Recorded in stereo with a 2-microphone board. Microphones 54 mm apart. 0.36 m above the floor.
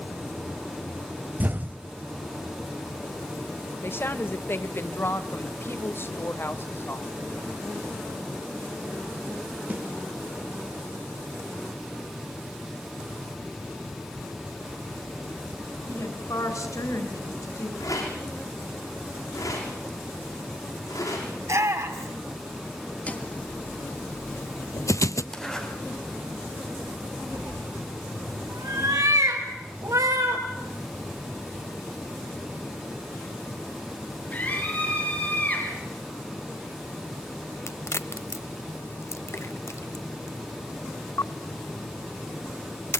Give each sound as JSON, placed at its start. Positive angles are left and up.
{"t": 1.4, "sound": "an explosion", "side_deg": -30, "distance_m": 0.7}
{"t": 3.8, "sound": "a woman speaking", "side_deg": 45, "distance_m": 1.2}
{"t": 9.7, "sound": "a snare drum", "side_deg": -30, "distance_m": 3.0}
{"t": 15.9, "sound": "a woman speaking", "side_deg": 75, "distance_m": 4.5}
{"t": 17.8, "sound": "a rattle", "side_deg": 85, "distance_m": 6.5}
{"t": 21.4, "sound": "a shout", "side_deg": -60, "distance_m": 3.0}
{"t": 23.1, "sound": "footsteps", "side_deg": 25, "distance_m": 1.5}
{"t": 25.3, "sound": "a zipper", "side_deg": 10, "distance_m": 3.0}
{"t": 27.3, "sound": "a cat meowing", "side_deg": -85, "distance_m": 4.0}
{"t": 34.3, "sound": "a scream", "side_deg": 25, "distance_m": 7.5}
{"t": 37.7, "sound": "a crack", "side_deg": 60, "distance_m": 0.7}